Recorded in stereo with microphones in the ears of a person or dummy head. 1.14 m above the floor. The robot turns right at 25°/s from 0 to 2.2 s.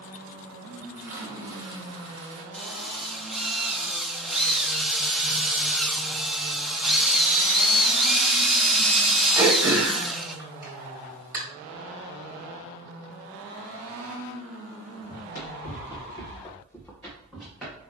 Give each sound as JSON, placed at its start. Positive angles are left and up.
{"t": 0.9, "sound": "a splash", "azimuth_deg": -165, "distance_m": 2.5}
{"t": 2.5, "sound": "a drill", "side_deg": 5, "distance_m": 1.2}
{"t": 9.3, "sound": "throat clearing", "side_deg": -25, "distance_m": 3.0}
{"t": 15.1, "sound": "running footsteps", "side_deg": 45, "distance_m": 2.5}